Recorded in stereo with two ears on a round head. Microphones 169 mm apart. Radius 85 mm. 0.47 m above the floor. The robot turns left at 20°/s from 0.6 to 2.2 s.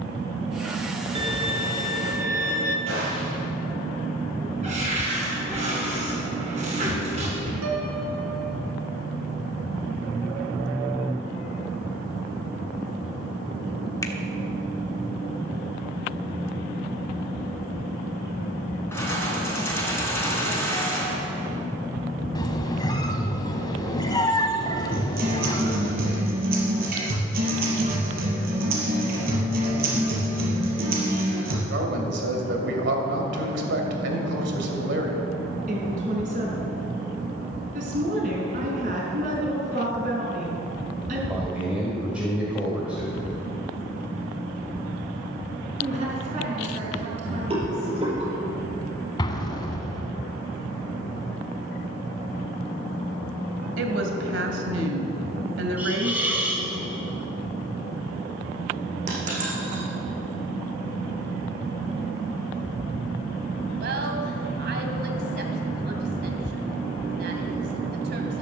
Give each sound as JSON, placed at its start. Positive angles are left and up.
{"t": 1.1, "sound": "a violin", "side_deg": -30, "distance_m": 2.5}
{"t": 2.9, "sound": "a gunshot", "side_deg": -85, "distance_m": 6.0}
{"t": 4.6, "sound": "a cupboard door", "side_deg": -35, "distance_m": 6.5}
{"t": 7.6, "sound": "a piano", "side_deg": -80, "distance_m": 1.9}
{"t": 14.0, "sound": "a finger snap", "side_deg": 20, "distance_m": 1.2}
{"t": 18.9, "sound": "keys jangling", "side_deg": 15, "distance_m": 4.5}
{"t": 22.4, "sound": "a squeak", "side_deg": 20, "distance_m": 1.5}
{"t": 24.9, "sound": "a guitar", "side_deg": -50, "distance_m": 5.0}
{"t": 31.7, "sound": "a man speaking", "side_deg": -60, "distance_m": 2.5}
{"t": 35.7, "sound": "a woman speaking", "side_deg": -45, "distance_m": 5.0}
{"t": 41.3, "sound": "a man speaking", "side_deg": -5, "distance_m": 2.0}
{"t": 45.8, "sound": "a woman speaking", "side_deg": -35, "distance_m": 5.5}
{"t": 47.5, "sound": "a rattle", "side_deg": -30, "distance_m": 5.5}
{"t": 49.2, "sound": "an explosion", "side_deg": 25, "distance_m": 1.4}
{"t": 53.8, "sound": "a woman speaking", "side_deg": -70, "distance_m": 2.5}
{"t": 55.8, "sound": "a hiss", "side_deg": -10, "distance_m": 2.5}
{"t": 59.1, "sound": "a dropped coin", "side_deg": -40, "distance_m": 5.0}
{"t": 63.8, "sound": "a woman speaking", "side_deg": -60, "distance_m": 3.0}